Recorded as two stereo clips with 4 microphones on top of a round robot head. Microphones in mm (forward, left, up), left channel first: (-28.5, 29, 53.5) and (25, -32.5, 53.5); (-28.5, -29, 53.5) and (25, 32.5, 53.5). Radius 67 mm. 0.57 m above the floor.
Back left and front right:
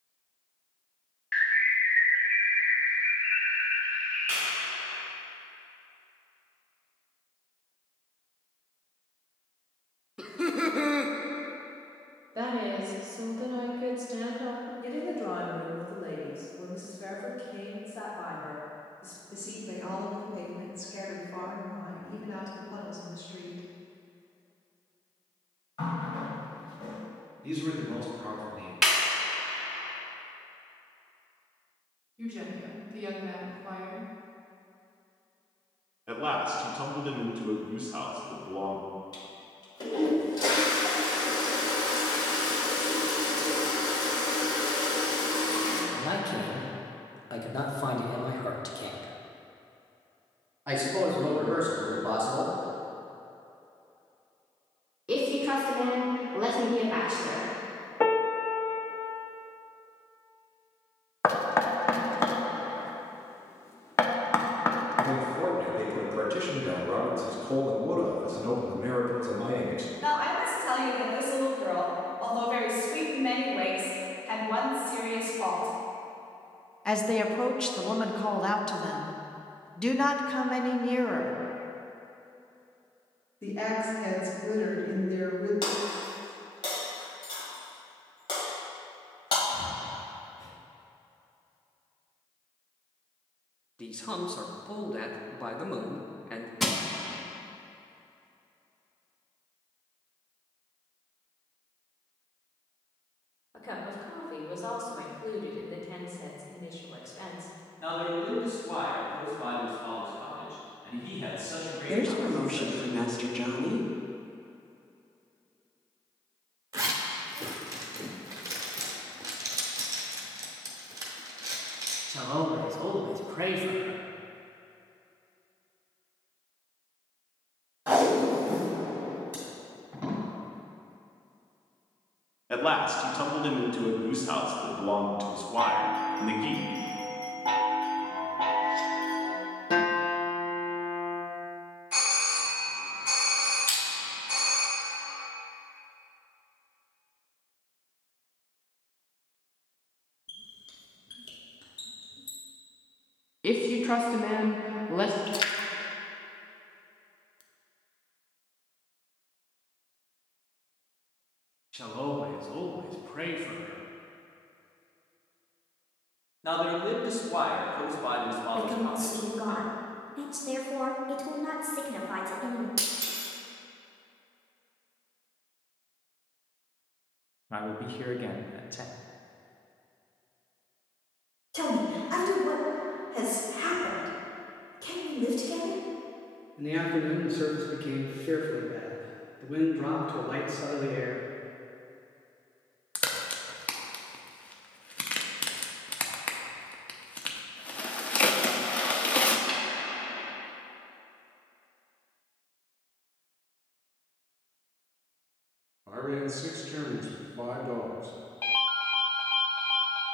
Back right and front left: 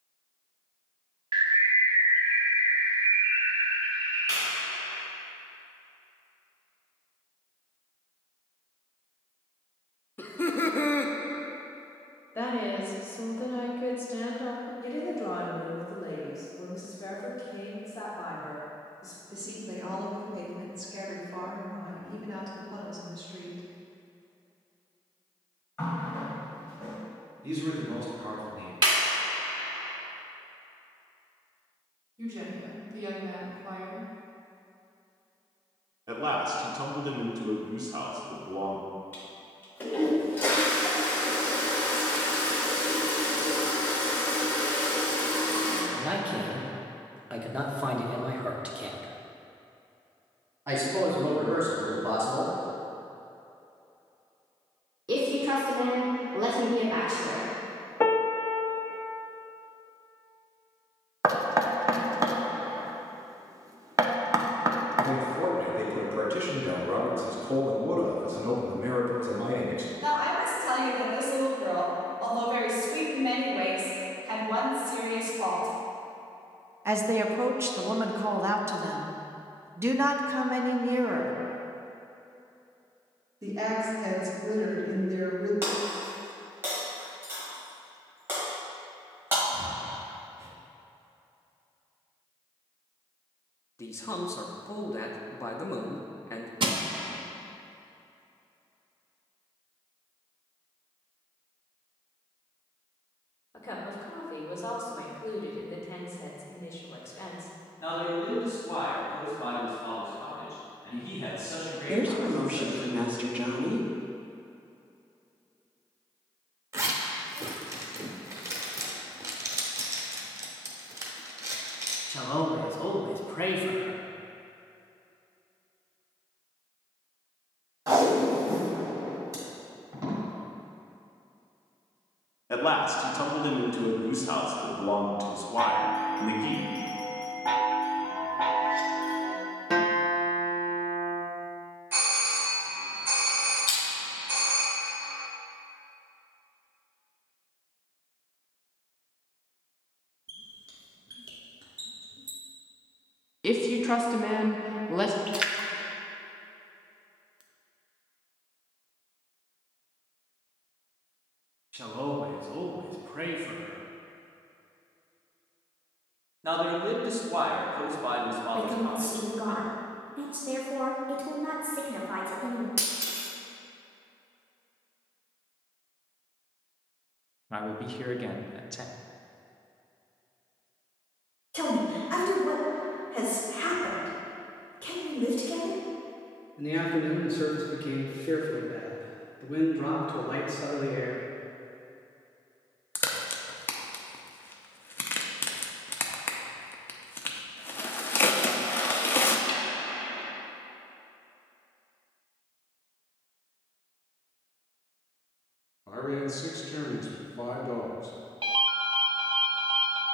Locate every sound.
1.3 s a bird: 55° left, 0.5 m
4.3 s a clap: 10° left, 1.3 m
10.2 s laughter: 115° right, 0.6 m
12.3 s a woman speaking: 80° right, 0.8 m
14.8 s a woman speaking: 170° right, 1.3 m
19.3 s a woman speaking: 85° left, 1.9 m
25.8 s a running tap: 160° left, 2.0 m
27.4 s a man speaking: 25° left, 1.8 m
28.8 s a clap: 40° left, 1.9 m
32.2 s a woman speaking: 25° left, 1.9 m
36.1 s a man speaking: 25° left, 1.2 m
39.1 s a toilet flushing: 165° left, 1.2 m
45.9 s a man speaking: 120° left, 0.9 m
50.7 s a man speaking: 10° left, 1.8 m
55.1 s a woman speaking: 25° left, 1.3 m
58.0 s a piano: 175° right, 0.6 m
61.2 s knocking: 85° left, 0.5 m
65.0 s a man speaking: straight ahead, 1.5 m
70.0 s a woman speaking: 65° left, 1.8 m
76.8 s a woman speaking: 60° left, 0.6 m
83.4 s a woman speaking: 80° left, 1.7 m
85.6 s breaking glass: 115° left, 1.8 m
89.5 s breathing: 95° left, 0.7 m
93.8 s a man speaking: 155° right, 0.7 m
96.6 s crushing: 45° left, 0.8 m
103.5 s a woman speaking: straight behind, 1.4 m
107.8 s a man speaking: 175° right, 1.7 m
111.9 s a woman speaking: 65° left, 1.0 m
116.7 s a zipper: straight ahead, 0.8 m
122.1 s a man speaking: 80° right, 1.0 m
127.9 s tape being pulled: 15° left, 1.5 m
132.5 s a man speaking: 155° right, 0.9 m
135.6 s a chime: 15° right, 0.5 m
139.7 s a guitar: 140° left, 1.5 m
141.9 s a doorbell: 20° left, 1.6 m
143.7 s crushing: 165° right, 1.1 m
150.3 s a squeak: 90° left, 0.7 m
153.4 s a woman speaking: 150° left, 0.6 m
155.3 s a splash: 125° left, 0.5 m
161.7 s a man speaking: 70° left, 0.7 m
166.4 s a man speaking: 95° left, 1.0 m
168.5 s a woman speaking: 35° left, 1.1 m
172.8 s breaking glass: 5° right, 0.6 m
177.5 s a man speaking: 155° left, 0.6 m
181.5 s a woman speaking: 160° left, 2.0 m
186.6 s a man speaking: 175° right, 1.4 m
192.9 s a crack: 170° right, 0.6 m
199.5 s a snare drum: 140° right, 0.7 m
205.9 s a man speaking: 95° right, 1.1 m
208.4 s a ringtone: 70° left, 0.7 m